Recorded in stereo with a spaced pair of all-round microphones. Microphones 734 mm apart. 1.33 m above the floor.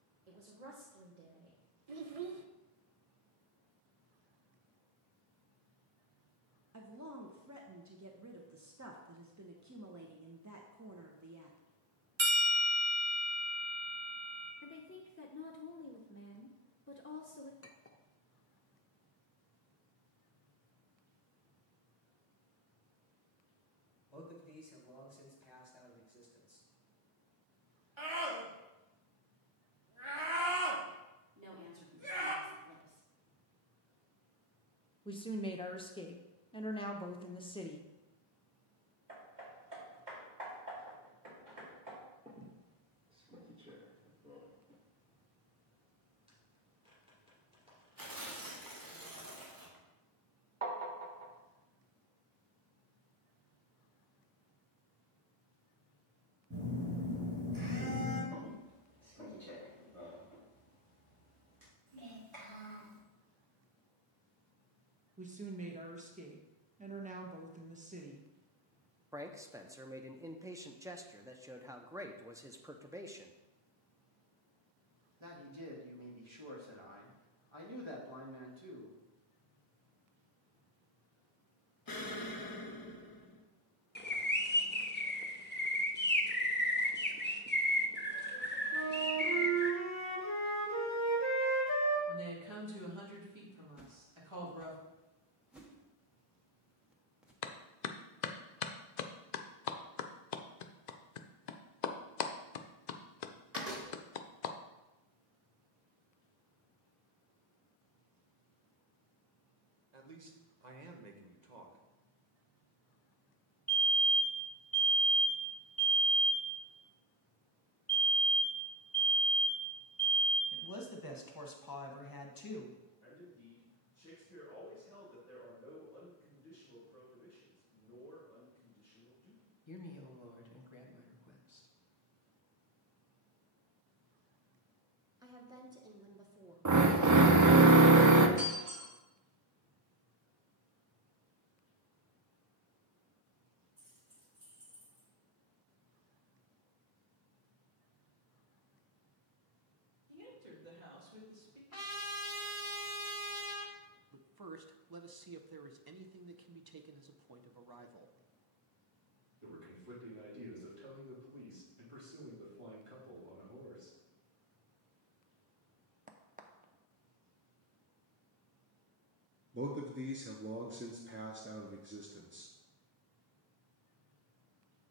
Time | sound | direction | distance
0.3 | a woman speaking | 70° right (ahead or behind) | 1.1 m
1.9 | a child speaking | 55° right (ahead or behind) | 0.7 m
6.7 | a woman speaking | 25° right (ahead or behind) | 0.7 m
12.2 | a bell | 50° right (ahead or behind) | 1.4 m
14.6 | a woman speaking | 20° left (ahead or behind) | 0.6 m
17.6 | a clink | 20° left (ahead or behind) | 0.6 m
24.1 | a man speaking | 35° left (ahead or behind) | 1.4 m
28.0 | a scream | 40° right (ahead or behind) | 2 m
31.4 | a woman speaking | 35° right (ahead or behind) | 3.5 m
35.0 | a woman speaking | 10° left (ahead or behind) | 0.7 m
39.1 | hammering | 75° right (ahead or behind) | 2.0 m
42.2 | a squeak | 5° right (ahead or behind) | 2.5 m
48.0 | tearing paper | 30° right (ahead or behind) | 1.1 m
50.6 | tapping | 45° right (ahead or behind) | 1.0 m
56.5 | a phone buzzing | 15° right (ahead or behind) | 3.5 m
58.3 | a squeak | 50° right (ahead or behind) | 3.5 m
61.9 | a child speaking | 40° right (ahead or behind) | 3.5 m
65.2 | a woman speaking | 10° right (ahead or behind) | 0.8 m
69.1 | a man speaking | 5° right (ahead or behind) | 0.6 m
75.2 | a man speaking | 40° right (ahead or behind) | 1.7 m
81.9 | an explosion | 30° left (ahead or behind) | 0.7 m
84.0 | a bird | 15° left (ahead or behind) | 0.7 m
88.7 | a flute | 20° right (ahead or behind) | 1.4 m
92.1 | a woman speaking | 40° right (ahead or behind) | 2 m
93.8 | a whoosh | centre (ahead or behind) | 1.0 m
97.4 | a clap | 70° left (ahead or behind) | 0.7 m
103.5 | a door slam | 65° right (ahead or behind) | 2 m
109.9 | a man speaking | 65° right (ahead or behind) | 1.2 m
113.7 | a fire alarm | 20° left (ahead or behind) | 1.2 m
120.5 | a man speaking | 30° left (ahead or behind) | 1.0 m
123.0 | a man speaking | 25° left (ahead or behind) | 2 m
129.7 | a man speaking | 40° left (ahead or behind) | 1.3 m
135.2 | a woman speaking | 5° right (ahead or behind) | 1.2 m
136.7 | a drill | 30° right (ahead or behind) | 0.6 m
138.4 | breaking glass | 55° right (ahead or behind) | 2.5 m
143.8 | keys jangling | 25° right (ahead or behind) | 2.5 m
150.1 | a woman speaking | 75° right (ahead or behind) | 2 m
151.7 | a trumpet | 20° left (ahead or behind) | 1.2 m
154.1 | a man speaking | 35° right (ahead or behind) | 0.6 m
159.4 | a man speaking | 45° right (ahead or behind) | 3 m
166.1 | a crack | 15° right (ahead or behind) | 0.5 m
169.5 | a man speaking | 15° right (ahead or behind) | 0.6 m